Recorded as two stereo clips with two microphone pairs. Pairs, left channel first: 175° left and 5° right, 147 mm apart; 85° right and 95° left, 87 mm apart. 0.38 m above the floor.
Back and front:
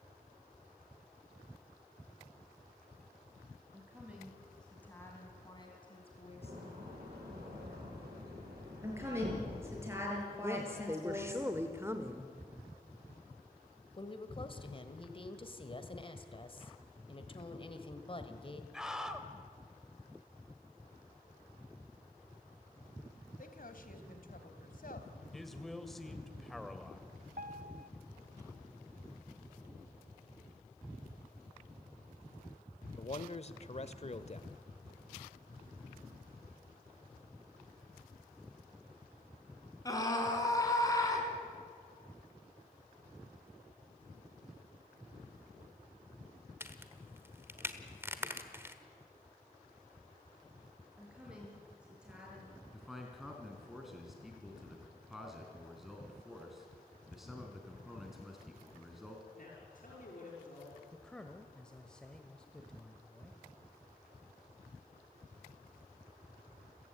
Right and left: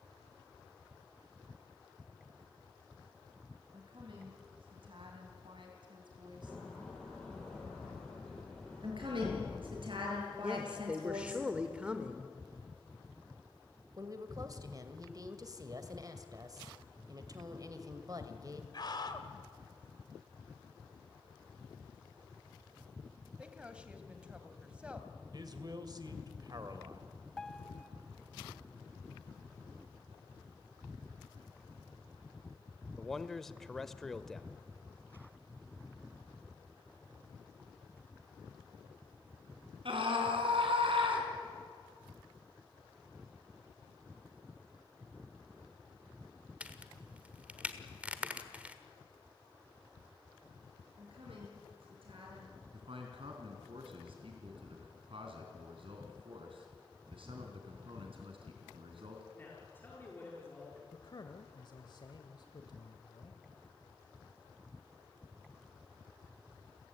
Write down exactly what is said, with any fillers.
I'm coming, said Tad in a quiet, tense voice. I'm coming, said Tad in a quiet, yes, tense voice. Yes, they were surely coming. When we were close to him, he deigned to see us and asked us, in a tone anything but engaged. Think how she has been troubled herself. His will seemed paralyzed. The wonders of terrestrial depth.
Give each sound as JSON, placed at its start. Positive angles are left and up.
{"t": 3.7, "sound": "a woman speaking", "azimuth_deg": 65, "distance_m": 3.0}
{"t": 6.4, "sound": "a door slam", "azimuth_deg": -5, "distance_m": 7.5}
{"t": 8.8, "sound": "a woman speaking", "azimuth_deg": 70, "distance_m": 7.0}
{"t": 10.4, "sound": "a woman speaking", "azimuth_deg": 35, "distance_m": 1.3}
{"t": 14.0, "sound": "a woman speaking", "azimuth_deg": 130, "distance_m": 1.8}
{"t": 18.7, "sound": "a scream", "azimuth_deg": -90, "distance_m": 1.9}
{"t": 23.4, "sound": "a woman speaking", "azimuth_deg": 170, "distance_m": 2.5}
{"t": 25.3, "sound": "a man speaking", "azimuth_deg": 85, "distance_m": 2.0}
{"t": 27.4, "sound": "a piano", "azimuth_deg": -5, "distance_m": 1.4}
{"t": 33.0, "sound": "a man speaking", "azimuth_deg": -170, "distance_m": 1.0}
{"t": 39.9, "sound": "a scream", "azimuth_deg": 105, "distance_m": 4.5}
{"t": 46.6, "sound": "a crack", "azimuth_deg": 45, "distance_m": 1.3}
{"t": 51.0, "sound": "a woman speaking", "azimuth_deg": 80, "distance_m": 7.5}
{"t": 52.7, "sound": "a man speaking", "azimuth_deg": 80, "distance_m": 3.5}
{"t": 59.3, "sound": "a woman speaking", "azimuth_deg": -155, "distance_m": 7.0}
{"t": 60.9, "sound": "a man speaking", "azimuth_deg": -100, "distance_m": 1.3}